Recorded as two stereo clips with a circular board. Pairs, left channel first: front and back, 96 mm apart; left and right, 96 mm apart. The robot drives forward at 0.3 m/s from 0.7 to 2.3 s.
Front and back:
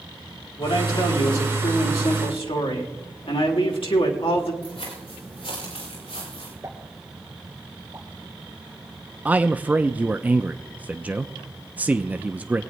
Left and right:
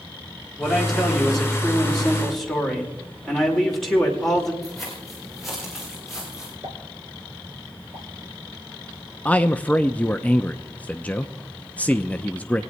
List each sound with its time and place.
0.6 s a man speaking: straight ahead, 3 m
4.6 s footsteps: straight ahead, 5.5 m; by 6.5 s 5° right, 6 m
6.6 s a pop: 115° right, 3.5 m
9.2 s a man speaking: 140° left, 0.5 m